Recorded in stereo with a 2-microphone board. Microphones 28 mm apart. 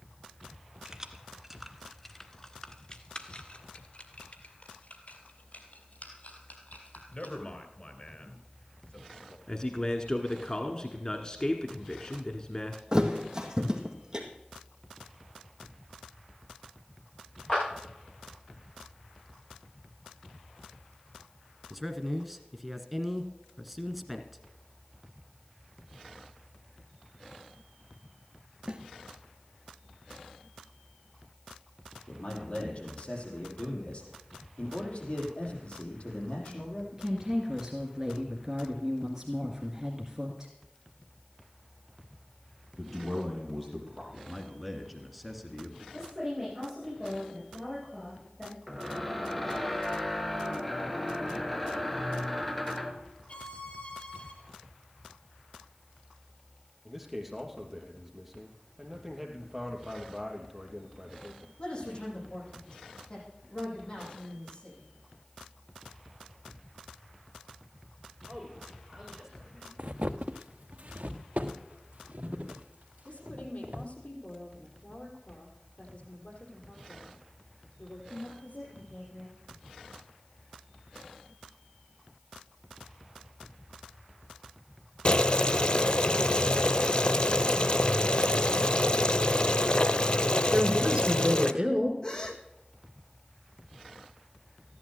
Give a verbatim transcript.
Never mind, my man. As he glanced over the columns, he could not escape the conviction that his math... His revenues, if he has any, are soon spent. It might allege the necessity of doing this in order to give efficacy to the national revenue. Cantankerous old lady regarded you once more from head to foot. The dwelling was the problem. Might allege a necessity of... This pudding may also be boiled in a flour cloth that... In this case, also the head is missing, and nothing had been found upon the body to identify the victim. Let us return the portrait that rugged mountain in the city. Oh, this pudding may also be boiled in a flour cloth that has been wetted in hot water. We will clean up the zip behavior. They were ill.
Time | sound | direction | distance
0.8 | keys jangling | 25° right (ahead or behind) | 1.4 m
7.1 | a man speaking | 40° left (ahead or behind) | 1.9 m
9.5 | a man speaking | 25° left (ahead or behind) | 1.2 m
12.9 | a thud | 30° right (ahead or behind) | 2.0 m
17.5 | a clap | 25° left (ahead or behind) | 9.5 m
21.7 | a man speaking | centre (ahead or behind) | 1.2 m
28.7 | a snare drum | 35° right (ahead or behind) | 0.9 m
32.1 | a man speaking | 45° left (ahead or behind) | 4.5 m
36.9 | a woman speaking | 20° right (ahead or behind) | 1.7 m
42.8 | a man speaking | centre (ahead or behind) | 3.5 m
44.1 | a man speaking | 5° right (ahead or behind) | 1.7 m
45.9 | a woman speaking | 5° left (ahead or behind) | 9.5 m
48.7 | a squeak | centre (ahead or behind) | 1.5 m
53.3 | a violin | 45° left (ahead or behind) | 1.7 m
56.9 | a man speaking | 10° right (ahead or behind) | 3 m
61.6 | a man speaking | 35° left (ahead or behind) | 7.5 m
68.3 | a man speaking | 15° right (ahead or behind) | 9 m
69.8 | footsteps | 75° right (ahead or behind) | 0.7 m
73.0 | a woman speaking | 60° left (ahead or behind) | 4 m
78.1 | a woman speaking | 75° left (ahead or behind) | 5.5 m
85.0 | boiling | 45° left (ahead or behind) | 0.7 m
90.5 | a woman speaking | 35° right (ahead or behind) | 1.2 m
92.0 | a gasp | 25° left (ahead or behind) | 1.4 m